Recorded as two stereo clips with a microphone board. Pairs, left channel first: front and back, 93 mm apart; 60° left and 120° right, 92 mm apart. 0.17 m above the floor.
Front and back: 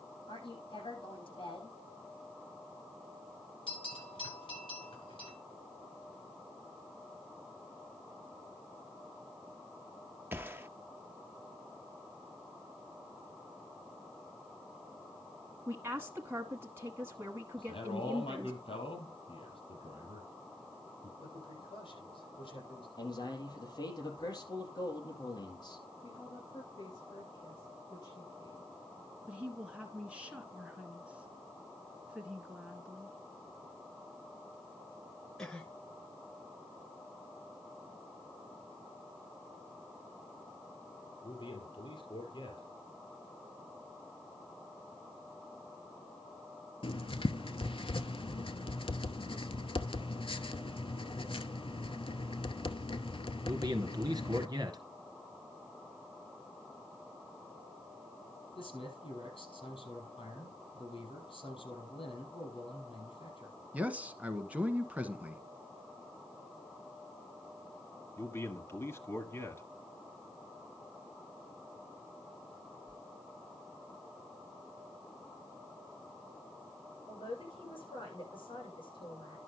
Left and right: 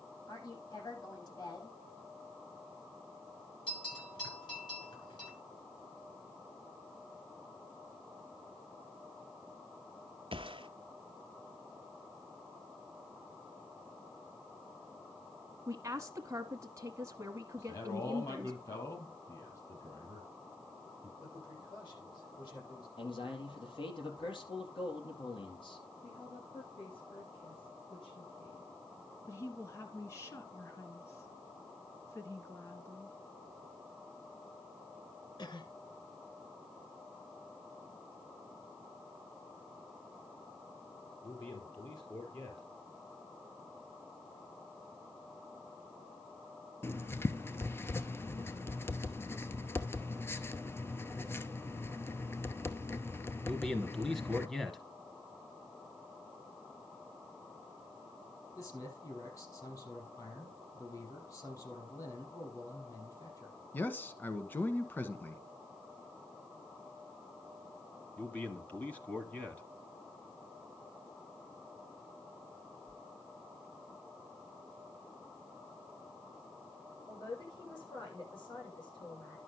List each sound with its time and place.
0.3 s a woman speaking: 20° left, 8.5 m
3.7 s a bell: 25° left, 10 m
10.3 s a gunshot: 115° right, 0.8 m
15.7 s a woman speaking: 140° right, 1.1 m
17.6 s a man speaking: 10° left, 4.5 m
21.2 s a man speaking: 25° left, 8 m
23.0 s a man speaking: 40° left, 4 m
26.0 s a woman speaking: 40° left, 8 m
29.3 s a woman speaking: 105° left, 1.7 m
35.4 s a cough: 80° left, 2.5 m
41.2 s a man speaking: 20° left, 3.5 m
46.8 s writing: 5° right, 0.9 m
53.5 s a man speaking: 145° left, 2 m
58.5 s a man speaking: 10° left, 5 m
63.7 s a man speaking: 115° left, 1.2 m
68.2 s a man speaking: 5° left, 1.5 m
72.9 s a whoosh: 30° left, 3 m
77.1 s a man speaking: 25° left, 8.5 m